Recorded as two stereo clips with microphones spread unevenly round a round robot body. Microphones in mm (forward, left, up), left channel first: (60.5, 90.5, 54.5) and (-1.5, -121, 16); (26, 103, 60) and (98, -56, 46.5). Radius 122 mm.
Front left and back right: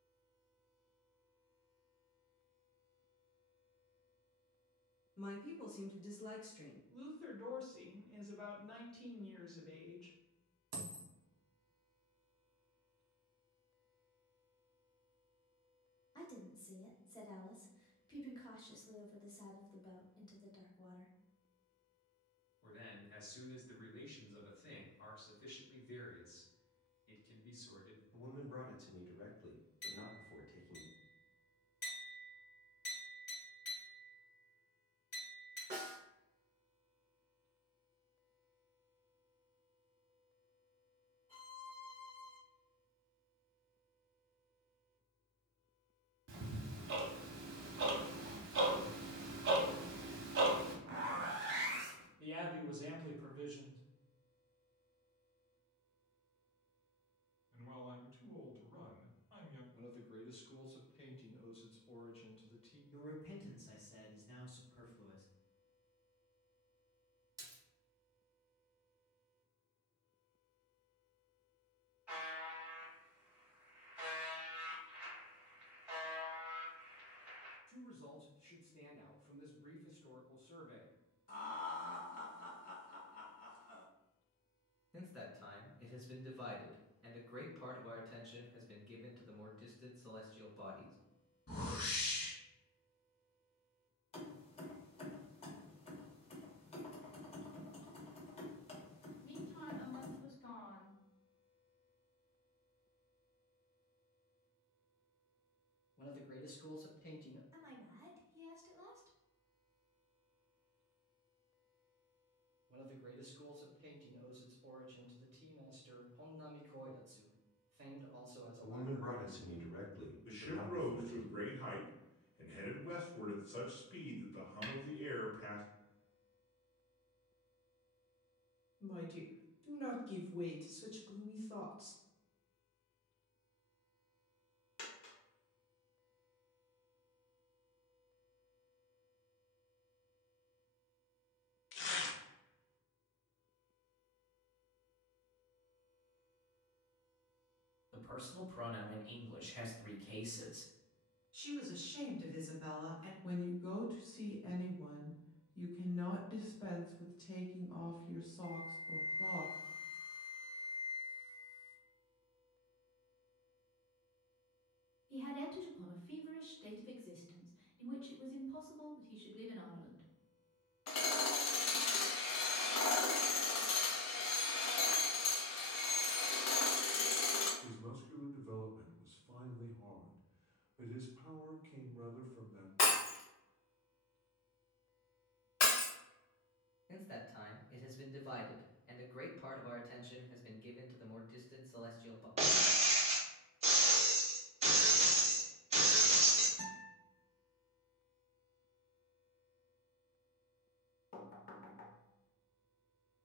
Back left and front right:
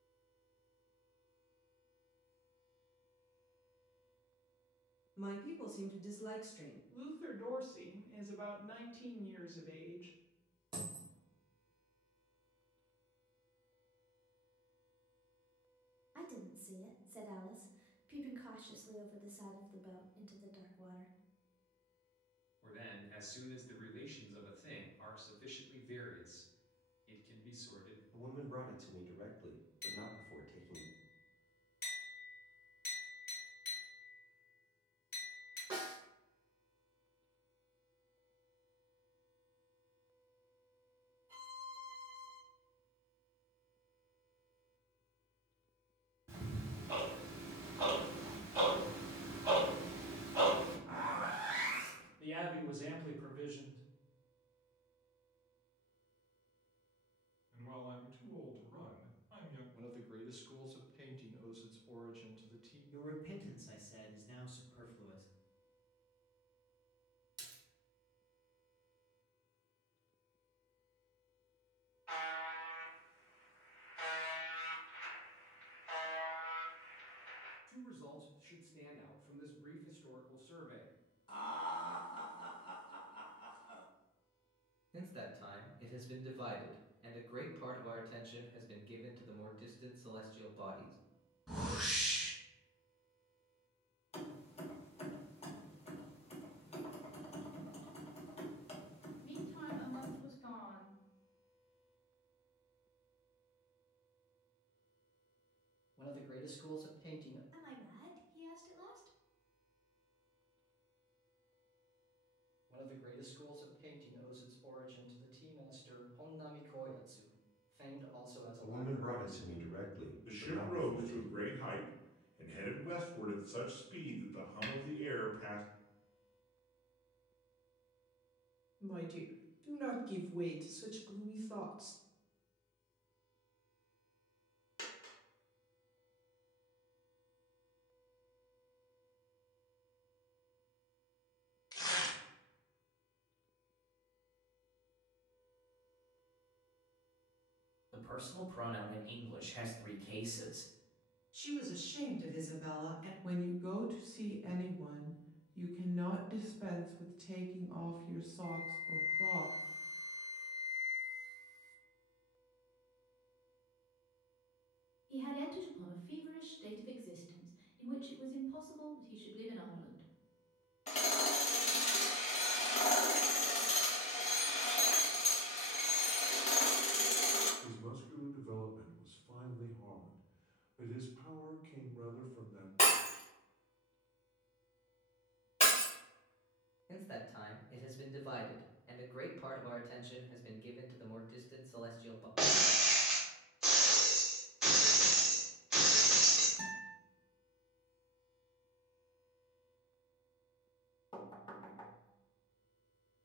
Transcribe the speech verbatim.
My people seem to dislike string. Luther Dorsey is about nineteen years of age. I didn't see it, said Alice, peeping cautiously over the side of the boat into the dark water. For then, as soon as the relations of a thing are sufficiently various, it can be sorted. A woman brought it to me directly, but not before taking it. The abbey was amply provisioned. And while I'm too old to run, I'm young. One of the greatest schools of painting owes its origin to the tea. Your repentance, I said, is now superfluous. Two results should stand out from this brief historical survey. Since that time, it has been divided, and a great part of our attention has been given to the more distant celestial bodies. Meantime, a month was gone. One of the greatest schools of painting. Am I right? He asked at last. One of the greatest schools of painting owes its origin to the tea master Honnami Koyatsu, famed also as a... A woman brought it to me directly. The ship rose to a great height and headed westward at such speed that the hum of the air passed... My dear, do not give way to such gloomy thoughts. The personal pronoun in English has three cases. She was ashamed of Isabella, and when you go to see anyone, you cannot dispense with taking off your socks or cloth. He had entered upon a feverish state of existence in which it was impossible that he should live in Ireland. His muscular development was finely harmed, but his power came rather from that. Since that time, it has been divided, and a great part of our attention has been given to the more distant celestial bodies.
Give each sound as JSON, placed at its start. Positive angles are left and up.
{"t": 5.2, "sound": "a woman speaking", "azimuth_deg": 55, "distance_m": 0.9}
{"t": 6.9, "sound": "a woman speaking", "azimuth_deg": -175, "distance_m": 1.0}
{"t": 10.7, "sound": "a dropped coin", "azimuth_deg": -135, "distance_m": 0.6}
{"t": 16.1, "sound": "a woman speaking", "azimuth_deg": 0, "distance_m": 1.0}
{"t": 22.6, "sound": "a man speaking", "azimuth_deg": 90, "distance_m": 1.7}
{"t": 28.1, "sound": "a man speaking", "azimuth_deg": 90, "distance_m": 1.3}
{"t": 29.8, "sound": "a clink", "azimuth_deg": 110, "distance_m": 1.3}
{"t": 35.7, "sound": "a snare drum", "azimuth_deg": -105, "distance_m": 1.4}
{"t": 41.3, "sound": "a violin", "azimuth_deg": -15, "distance_m": 1.3}
{"t": 46.3, "sound": "ticking", "azimuth_deg": -140, "distance_m": 0.5}
{"t": 50.9, "sound": "a zipper", "azimuth_deg": -145, "distance_m": 0.6}
{"t": 52.2, "sound": "a man speaking", "azimuth_deg": -135, "distance_m": 1.2}
{"t": 57.5, "sound": "a man speaking", "azimuth_deg": -105, "distance_m": 1.5}
{"t": 59.7, "sound": "a man speaking", "azimuth_deg": 15, "distance_m": 0.9}
{"t": 62.9, "sound": "a man speaking", "azimuth_deg": 80, "distance_m": 1.2}
{"t": 67.4, "sound": "a splash", "azimuth_deg": -85, "distance_m": 0.7}
{"t": 72.1, "sound": "a buzzer", "azimuth_deg": -155, "distance_m": 1.3}
{"t": 77.7, "sound": "a man speaking", "azimuth_deg": 70, "distance_m": 1.5}
{"t": 81.3, "sound": "laughter", "azimuth_deg": 80, "distance_m": 1.0}
{"t": 84.9, "sound": "a man speaking", "azimuth_deg": -30, "distance_m": 1.8}
{"t": 91.5, "sound": "a whoosh", "azimuth_deg": 25, "distance_m": 1.0}
{"t": 94.1, "sound": "keys jangling", "azimuth_deg": 130, "distance_m": 0.6}
{"t": 99.2, "sound": "a woman speaking", "azimuth_deg": 90, "distance_m": 1.7}
{"t": 106.0, "sound": "a man speaking", "azimuth_deg": 60, "distance_m": 1.0}
{"t": 107.5, "sound": "a woman speaking", "azimuth_deg": -80, "distance_m": 0.9}
{"t": 112.7, "sound": "a man speaking", "azimuth_deg": -115, "distance_m": 1.0}
{"t": 118.6, "sound": "a man speaking", "azimuth_deg": 105, "distance_m": 1.3}
{"t": 120.2, "sound": "a man speaking", "azimuth_deg": 70, "distance_m": 1.7}
{"t": 124.6, "sound": "tapping", "azimuth_deg": -50, "distance_m": 1.0}
{"t": 128.8, "sound": "a woman speaking", "azimuth_deg": 10, "distance_m": 1.2}
{"t": 134.8, "sound": "a dropped coin", "azimuth_deg": 50, "distance_m": 1.2}
{"t": 141.7, "sound": "tearing paper", "azimuth_deg": 45, "distance_m": 0.5}
{"t": 147.9, "sound": "a man speaking", "azimuth_deg": 55, "distance_m": 1.9}
{"t": 151.3, "sound": "a woman speaking", "azimuth_deg": -35, "distance_m": 1.4}
{"t": 153.2, "sound": "a woman speaking", "azimuth_deg": 5, "distance_m": 0.9}
{"t": 158.4, "sound": "a flute", "azimuth_deg": 0, "distance_m": 0.6}
{"t": 165.1, "sound": "a woman speaking", "azimuth_deg": 70, "distance_m": 1.6}
{"t": 170.9, "sound": "hammering", "azimuth_deg": 60, "distance_m": 0.5}
{"t": 177.6, "sound": "a man speaking", "azimuth_deg": -130, "distance_m": 1.1}
{"t": 182.8, "sound": "breaking glass", "azimuth_deg": 60, "distance_m": 1.2}
{"t": 186.9, "sound": "a man speaking", "azimuth_deg": 40, "distance_m": 1.2}
{"t": 192.4, "sound": "breaking glass", "azimuth_deg": -145, "distance_m": 0.6}
{"t": 196.6, "sound": "a guitar", "azimuth_deg": -110, "distance_m": 0.7}
{"t": 201.1, "sound": "knocking", "azimuth_deg": 75, "distance_m": 0.6}